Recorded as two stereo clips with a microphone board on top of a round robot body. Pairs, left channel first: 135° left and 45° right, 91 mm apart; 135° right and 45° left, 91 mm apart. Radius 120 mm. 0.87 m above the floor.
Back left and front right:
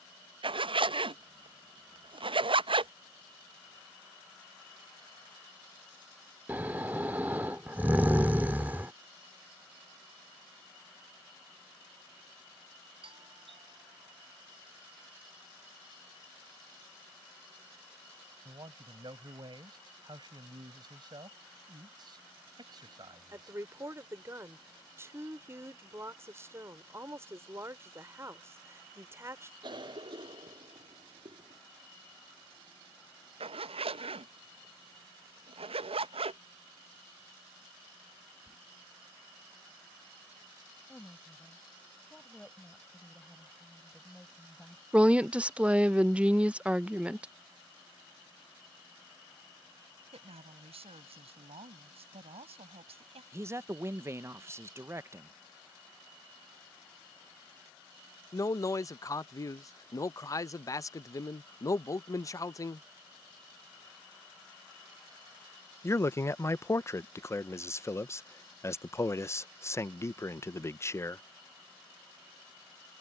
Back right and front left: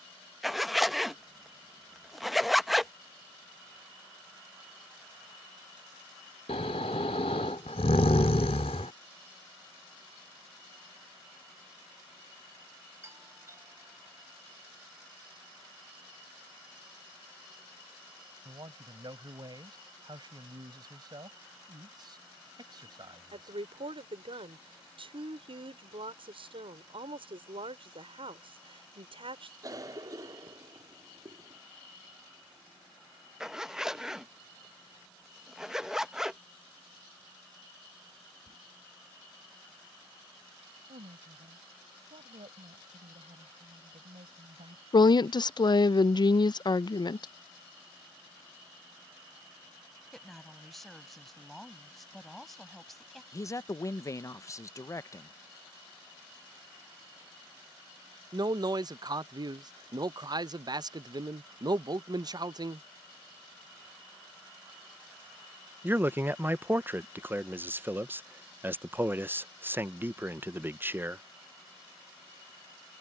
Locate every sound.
0.4 s a zipper: 45° right
6.5 s snoring: 115° right
13.0 s a doorbell: 15° right
18.4 s a man speaking: straight ahead
23.3 s a woman speaking: 20° left
29.6 s a cough: 5° right
33.4 s a zipper: 40° right
38.5 s a squeak: 45° left
40.9 s a woman speaking: 50° left
44.9 s a woman speaking: 120° right
50.1 s a woman speaking: 45° right
53.3 s a man speaking: 95° right
58.3 s a man speaking: 85° left
65.8 s a man speaking: 100° left